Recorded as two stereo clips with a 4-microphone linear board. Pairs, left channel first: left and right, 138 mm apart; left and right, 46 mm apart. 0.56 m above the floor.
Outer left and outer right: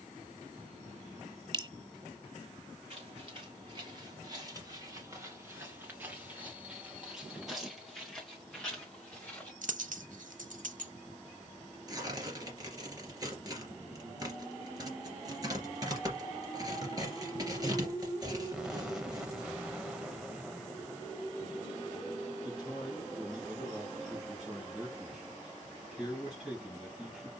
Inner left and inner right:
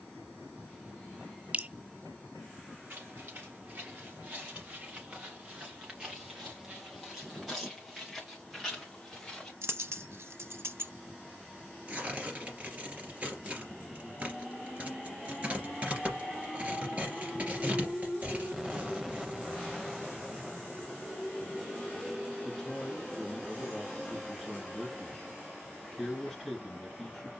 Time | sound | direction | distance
1.5 | dripping | 35° right (ahead or behind) | 1.4 m
2.9 | footsteps | 45° right (ahead or behind) | 3 m
9.6 | a dropped coin | 70° right (ahead or behind) | 0.7 m
11.9 | tearing paper | 30° right (ahead or behind) | 2.5 m
18.5 | an explosion | 5° right (ahead or behind) | 1.0 m
22.4 | a man speaking | 5° right (ahead or behind) | 3.5 m